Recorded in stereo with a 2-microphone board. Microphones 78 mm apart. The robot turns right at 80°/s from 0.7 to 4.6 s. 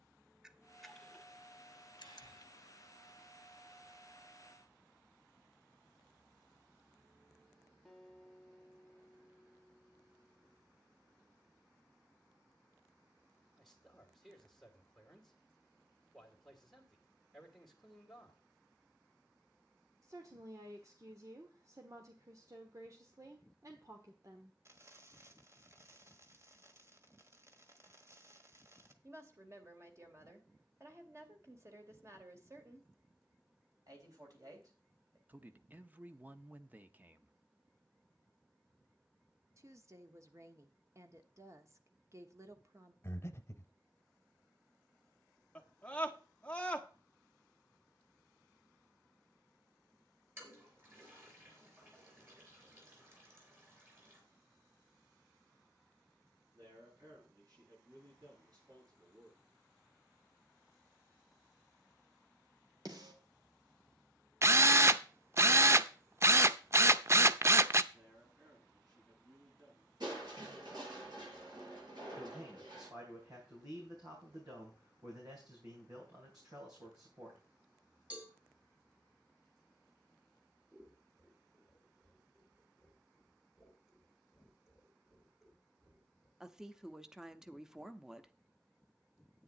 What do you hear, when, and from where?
0.4 s a camera shutter: 10° right (ahead or behind), 0.7 m; by 2.5 s 40° left (ahead or behind), 0.7 m
2.0 s breathing: 95° left, 6.5 m; by 2.4 s 130° left, 6.5 m
7.8 s a guitar: 5° left (ahead or behind), 2.0 m
13.6 s a man speaking: 5° right (ahead or behind), 2.5 m
20.0 s a woman speaking: 45° right (ahead or behind), 1.3 m
24.6 s frying: 35° right (ahead or behind), 1.3 m
29.0 s a woman speaking: 35° right (ahead or behind), 2 m
33.9 s a man speaking: 50° right (ahead or behind), 3.5 m
35.3 s a man speaking: 25° right (ahead or behind), 0.7 m
39.6 s a woman speaking: 40° right (ahead or behind), 1.2 m
43.0 s breathing: 30° left (ahead or behind), 0.8 m
45.5 s a scream: 15° left (ahead or behind), 1.2 m
50.4 s a toilet flushing: 30° right (ahead or behind), 4.5 m
56.5 s a man speaking: 55° right (ahead or behind), 7 m
62.9 s a snare drum: 60° right (ahead or behind), 2 m
64.4 s a drill: 35° right (ahead or behind), 0.5 m
67.9 s a man speaking: 60° right (ahead or behind), 8 m
70.0 s crushing: 65° right (ahead or behind), 8 m
72.1 s a man speaking: 55° right (ahead or behind), 3.5 m
78.1 s a cowbell: 15° right (ahead or behind), 3 m
80.7 s scissors: 5° right (ahead or behind), 2.5 m
86.4 s a woman speaking: 5° right (ahead or behind), 0.8 m